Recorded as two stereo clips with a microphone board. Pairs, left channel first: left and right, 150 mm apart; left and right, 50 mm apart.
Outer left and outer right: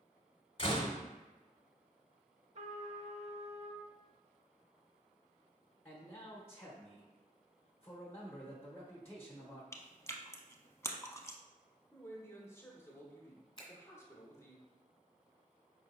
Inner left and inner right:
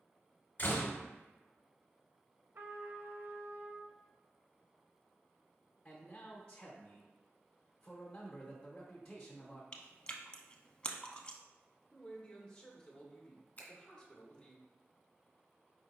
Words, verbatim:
And now tell me, for remember that the reputation of our... We're the unserviceable beauty. The hospital with you.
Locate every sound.
0.6 s a door slam: 40° left (ahead or behind), 1.2 m
2.5 s a trumpet: 50° right (ahead or behind), 0.6 m
5.8 s a man speaking: 15° left (ahead or behind), 1.1 m
9.7 s chewing: 20° left (ahead or behind), 0.5 m
11.9 s a man speaking: 20° left (ahead or behind), 1.0 m
13.6 s a finger snap: 35° left (ahead or behind), 1.5 m